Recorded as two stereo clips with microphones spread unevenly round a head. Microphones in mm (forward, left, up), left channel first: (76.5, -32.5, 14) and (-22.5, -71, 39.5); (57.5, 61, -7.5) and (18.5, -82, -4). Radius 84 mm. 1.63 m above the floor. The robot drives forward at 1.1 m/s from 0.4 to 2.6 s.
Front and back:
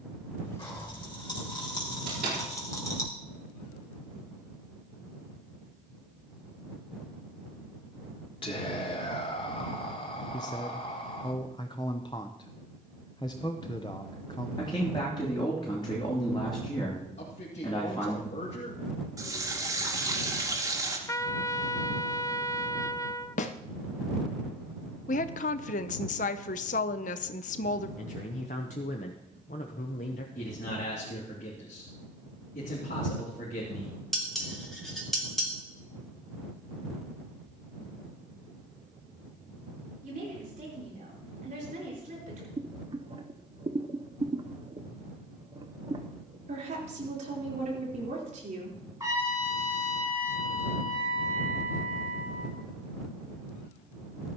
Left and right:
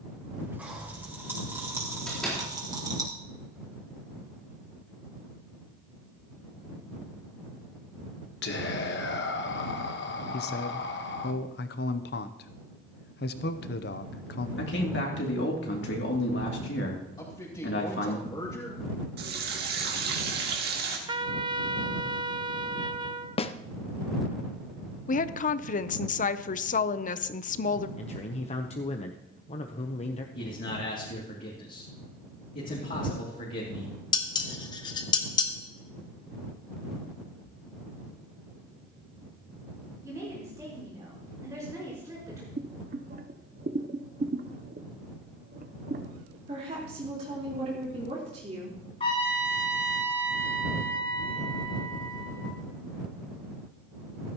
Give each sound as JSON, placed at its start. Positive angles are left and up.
{"t": 0.6, "sound": "a pop", "azimuth_deg": -25, "distance_m": 5.0}
{"t": 2.1, "sound": "a door slam", "azimuth_deg": 160, "distance_m": 3.5}
{"t": 8.4, "sound": "whispering", "azimuth_deg": 75, "distance_m": 1.3}
{"t": 10.3, "sound": "a man speaking", "azimuth_deg": 90, "distance_m": 0.6}
{"t": 14.6, "sound": "a man speaking", "azimuth_deg": 90, "distance_m": 3.0}
{"t": 17.2, "sound": "a man speaking", "azimuth_deg": 10, "distance_m": 2.5}
{"t": 19.2, "sound": "a running tap", "azimuth_deg": -105, "distance_m": 2.0}
{"t": 21.1, "sound": "a trumpet", "azimuth_deg": -45, "distance_m": 0.6}
{"t": 23.4, "sound": "a snare drum", "azimuth_deg": 30, "distance_m": 0.7}
{"t": 25.1, "sound": "a woman speaking", "azimuth_deg": 40, "distance_m": 0.7}
{"t": 28.0, "sound": "a man speaking", "azimuth_deg": 40, "distance_m": 0.8}
{"t": 30.4, "sound": "a man speaking", "azimuth_deg": 45, "distance_m": 2.5}
{"t": 34.1, "sound": "dishes clattering", "azimuth_deg": 125, "distance_m": 0.9}
{"t": 40.0, "sound": "a woman speaking", "azimuth_deg": 180, "distance_m": 5.0}
{"t": 42.6, "sound": "boiling", "azimuth_deg": -135, "distance_m": 0.7}
{"t": 46.5, "sound": "a woman speaking", "azimuth_deg": -160, "distance_m": 4.0}
{"t": 49.0, "sound": "a trumpet", "azimuth_deg": 135, "distance_m": 4.5}